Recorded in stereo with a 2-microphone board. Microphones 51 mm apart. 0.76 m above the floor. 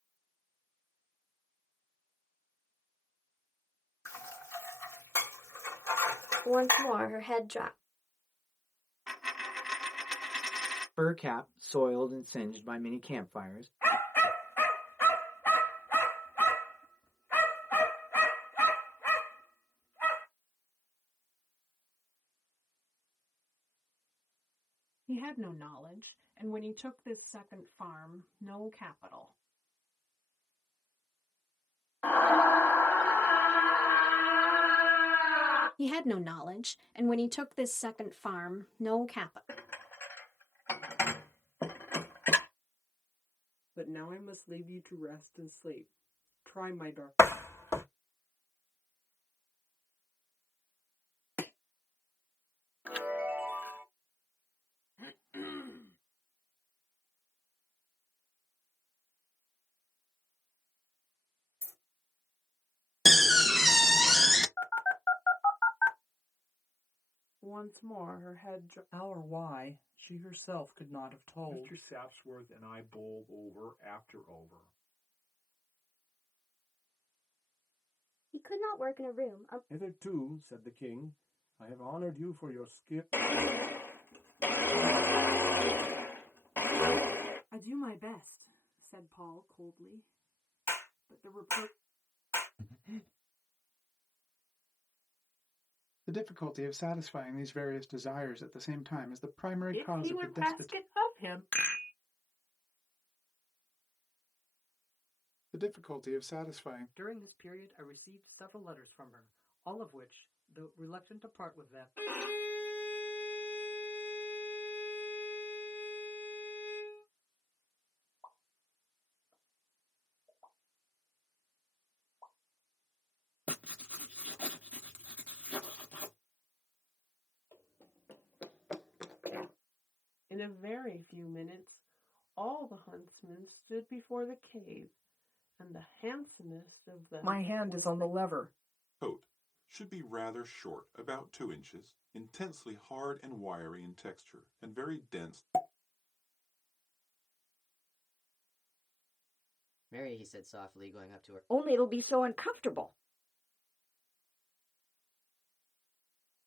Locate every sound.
4.0 s dishes clattering: 70° left (ahead or behind), 1.2 m
6.5 s a woman speaking: 5° right (ahead or behind), 0.9 m
9.1 s a dropped coin: 15° right (ahead or behind), 0.6 m
11.0 s a man speaking: 20° right (ahead or behind), 0.6 m
13.8 s a dog barking: 45° left (ahead or behind), 1.0 m
25.1 s a woman speaking: 30° right (ahead or behind), 1.1 m
32.0 s a scream: 30° left (ahead or behind), 1.2 m
35.8 s a woman speaking: 10° right (ahead or behind), 0.6 m
39.5 s dishes clattering: 55° left (ahead or behind), 0.9 m
41.6 s knocking: 10° left (ahead or behind), 0.6 m
43.8 s a woman speaking: 45° left (ahead or behind), 1.2 m
47.2 s a door slam: 65° left (ahead or behind), 1.3 m
51.4 s chopping: 40° left (ahead or behind), 1.1 m
52.9 s a chime: 30° right (ahead or behind), 0.7 m
55.0 s throat clearing: 55° left (ahead or behind), 1.4 m
61.6 s keys jangling: 65° left (ahead or behind), 1.3 m
63.0 s a door slam: 5° right (ahead or behind), 0.5 m
64.6 s a phone buzzing: 40° left (ahead or behind), 0.9 m
67.4 s a woman speaking: 45° left (ahead or behind), 1.0 m
68.9 s a woman speaking: 50° left (ahead or behind), 0.9 m
71.5 s a man speaking: 50° left (ahead or behind), 1.1 m
78.3 s a woman speaking: 50° left (ahead or behind), 1.0 m
79.7 s a man speaking: 30° left (ahead or behind), 0.6 m
83.1 s a blender: 50° left (ahead or behind), 1.1 m
87.5 s a woman speaking: 45° left (ahead or behind), 1.7 m
90.7 s a clap: 60° left (ahead or behind), 1.6 m
92.6 s breathing: 25° right (ahead or behind), 0.8 m
96.1 s a man speaking: 15° left (ahead or behind), 0.8 m
99.7 s a woman speaking: 30° left (ahead or behind), 1.2 m
101.5 s a rattle: 30° left (ahead or behind), 0.6 m
105.5 s a man speaking: centre (ahead or behind), 0.7 m
107.0 s a man speaking: 30° left (ahead or behind), 1.1 m
112.0 s a violin: 30° left (ahead or behind), 1.0 m
118.2 s a pop: 55° left (ahead or behind), 1.5 m
123.5 s writing: 25° left (ahead or behind), 0.7 m
127.5 s running footsteps: 55° left (ahead or behind), 1.5 m; by 129.5 s 35° right (ahead or behind), 1.0 m
130.3 s a woman speaking: 30° left (ahead or behind), 1.3 m
137.2 s a woman speaking: 40° right (ahead or behind), 0.6 m
139.0 s a man speaking: 10° left (ahead or behind), 0.9 m
145.5 s a pop: 55° left (ahead or behind), 0.6 m
149.9 s a man speaking: 10° right (ahead or behind), 1.2 m
151.5 s a woman speaking: 25° right (ahead or behind), 0.6 m